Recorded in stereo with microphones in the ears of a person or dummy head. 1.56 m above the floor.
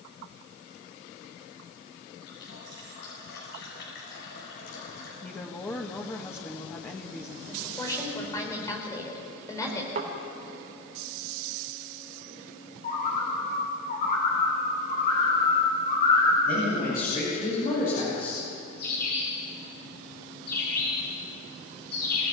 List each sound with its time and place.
2.3 s a running tap: 70° left (ahead or behind), 8 m
5.2 s a woman speaking: 10° left (ahead or behind), 1.5 m
7.5 s a woman speaking: 20° left (ahead or behind), 5 m
9.9 s a thud: 45° right (ahead or behind), 3 m
12.8 s a bird: 45° left (ahead or behind), 6 m
16.4 s a man speaking: 45° left (ahead or behind), 9.5 m
18.8 s a bird: 55° left (ahead or behind), 10 m